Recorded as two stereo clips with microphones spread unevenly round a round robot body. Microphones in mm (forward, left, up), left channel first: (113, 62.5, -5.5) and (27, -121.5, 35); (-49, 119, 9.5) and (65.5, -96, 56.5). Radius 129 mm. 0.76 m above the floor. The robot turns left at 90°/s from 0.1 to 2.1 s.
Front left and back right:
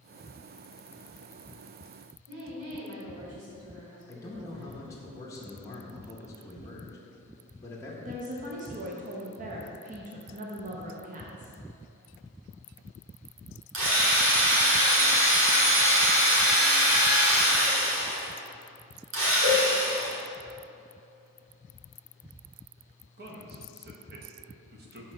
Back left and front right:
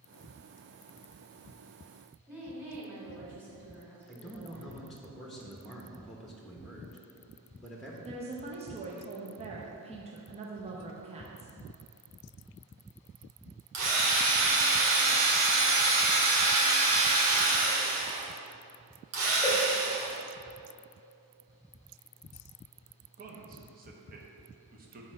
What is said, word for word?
Nay, nay, my lord, she said to her husband. I don't know how much the horse and the barn will help us to emerge, but if ever... There is a funny story told of Barrett, the painter, another lover of cats. Collins is the said painter who stood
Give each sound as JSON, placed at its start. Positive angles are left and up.
{"t": 2.3, "sound": "a woman speaking", "azimuth_deg": -145, "distance_m": 2.5}
{"t": 4.1, "sound": "a man speaking", "azimuth_deg": 60, "distance_m": 0.9}
{"t": 8.1, "sound": "a woman speaking", "azimuth_deg": -120, "distance_m": 0.8}
{"t": 13.7, "sound": "a drill", "azimuth_deg": -95, "distance_m": 1.9}
{"t": 19.4, "sound": "a cowbell", "azimuth_deg": -170, "distance_m": 1.6}
{"t": 23.2, "sound": "a man speaking", "azimuth_deg": -110, "distance_m": 1.1}